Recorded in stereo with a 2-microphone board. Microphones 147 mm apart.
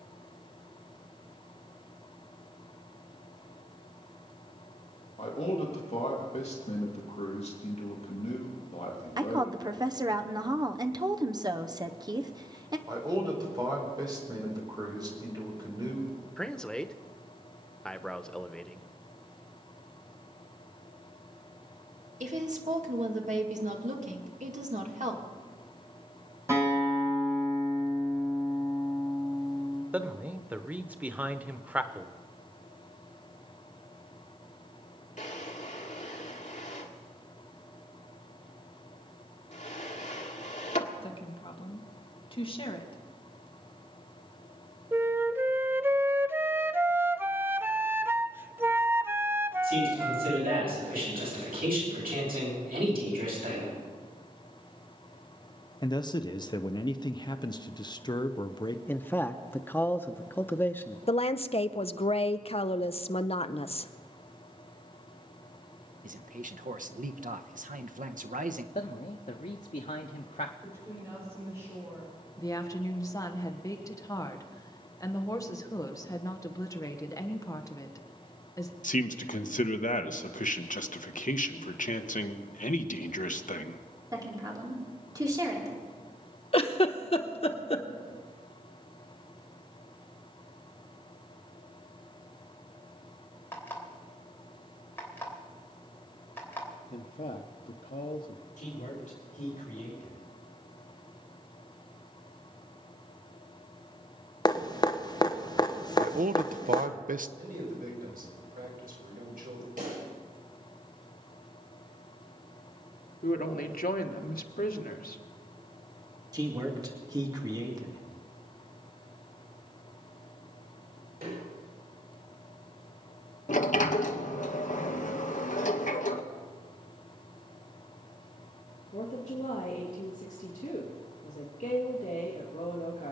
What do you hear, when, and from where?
5.2 s a man speaking: 50° left (ahead or behind), 2.5 m
9.2 s a woman speaking: 30° right (ahead or behind), 0.9 m
12.9 s a man speaking: 30° right (ahead or behind), 4.5 m
16.4 s a man speaking: 5° left (ahead or behind), 0.9 m
22.2 s a woman speaking: 55° right (ahead or behind), 2 m
26.5 s a guitar: 20° right (ahead or behind), 6 m
29.9 s a man speaking: 10° right (ahead or behind), 0.9 m
35.2 s a drawer: 55° left (ahead or behind), 1.6 m
41.0 s a woman speaking: 40° left (ahead or behind), 1.8 m
44.9 s a flute: 15° right (ahead or behind), 0.5 m
49.6 s a man speaking: 85° right, 10 m
55.8 s a man speaking: 30° left (ahead or behind), 0.7 m
58.9 s a man speaking: 15° left (ahead or behind), 0.7 m
61.1 s a woman speaking: 45° left (ahead or behind), 0.6 m
66.0 s a man speaking: 65° right (ahead or behind), 0.9 m
68.8 s a man speaking: 55° left (ahead or behind), 0.7 m
70.6 s a woman speaking: 20° right (ahead or behind), 5.5 m
72.4 s a woman speaking: 25° left (ahead or behind), 1.5 m
78.8 s a man speaking: 65° left (ahead or behind), 1.1 m
84.1 s a woman speaking: 25° right (ahead or behind), 3.5 m
86.5 s a giggle: 45° left (ahead or behind), 0.9 m
93.5 s an alarm clock: 15° left (ahead or behind), 3 m
96.9 s a man speaking: 75° left (ahead or behind), 0.9 m
98.6 s a man speaking: 60° left (ahead or behind), 5.5 m
104.5 s dripping: 30° left (ahead or behind), 0.9 m
106.0 s a man speaking: 70° right (ahead or behind), 0.6 m
107.4 s a man speaking: 80° right, 5.5 m
109.8 s a pop: 70° right (ahead or behind), 9.5 m
113.2 s a woman speaking: 85° left, 1.4 m
116.3 s a man speaking: 25° right (ahead or behind), 2.5 m
121.2 s a snare drum: 90° right, 9 m
123.5 s a sliding door: 60° left (ahead or behind), 1.0 m
128.9 s a woman speaking: 55° left (ahead or behind), 2.5 m